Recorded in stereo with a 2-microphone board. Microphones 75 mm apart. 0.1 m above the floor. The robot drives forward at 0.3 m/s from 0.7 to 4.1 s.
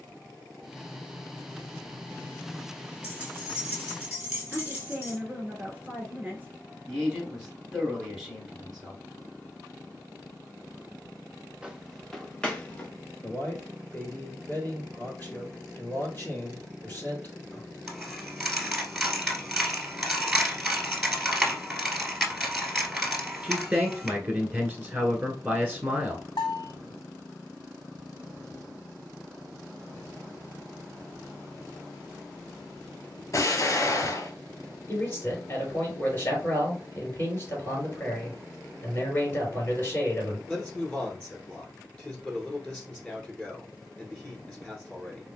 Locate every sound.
3.0 s keys jangling: 25° right (ahead or behind), 1.5 m; by 5.2 s 20° right (ahead or behind), 1.7 m
4.5 s a woman speaking: 20° right (ahead or behind), 1.1 m
6.9 s a man speaking: 5° right (ahead or behind), 1.6 m
11.6 s footsteps: 10° right (ahead or behind), 0.5 m; by 12.9 s 20° left (ahead or behind), 1.2 m
13.2 s a man speaking: 20° left (ahead or behind), 1.7 m
17.9 s a dropped coin: 5° right (ahead or behind), 0.8 m
23.4 s a man speaking: 20° right (ahead or behind), 1.1 m
26.4 s a bell: 80° left, 0.7 m
33.3 s an explosion: 45° left (ahead or behind), 0.8 m
34.9 s a man speaking: 30° left (ahead or behind), 2 m
40.5 s a man speaking: 15° left (ahead or behind), 1.4 m